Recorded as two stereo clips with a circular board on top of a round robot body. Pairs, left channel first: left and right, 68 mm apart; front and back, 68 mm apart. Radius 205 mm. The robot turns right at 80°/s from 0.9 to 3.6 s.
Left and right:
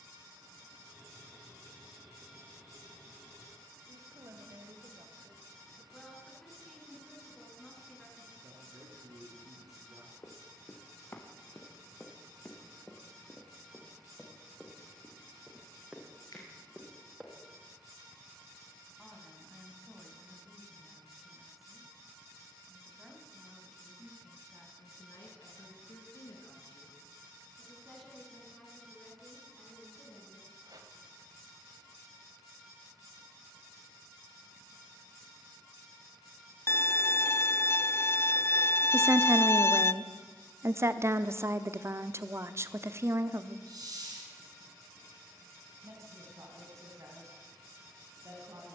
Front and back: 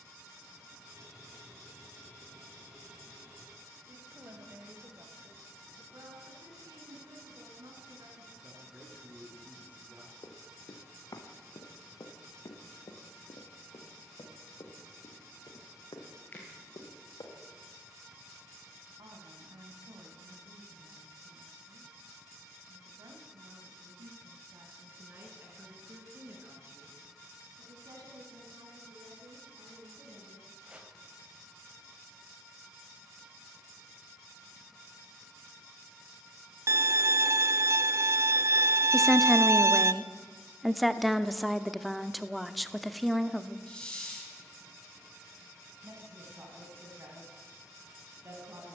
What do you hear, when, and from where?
3.9 s a woman speaking: 135° right, 2.5 m
5.9 s a woman speaking: 175° left, 6 m
8.3 s a man speaking: 120° right, 8 m
10.2 s running footsteps: 35° left, 3 m; by 17.3 s 10° right, 5.5 m
16.3 s a finger snap: 60° left, 7.5 m
19.0 s a woman speaking: straight behind, 3.5 m
24.8 s a woman speaking: 130° left, 6.5 m
27.6 s a woman speaking: straight behind, 5 m
30.6 s a whoosh: 110° right, 2.5 m
36.7 s a violin: 140° left, 0.5 m
38.9 s a woman speaking: 90° right, 1.3 m
43.7 s a hiss: 80° right, 4.5 m
45.8 s a man speaking: 130° right, 4 m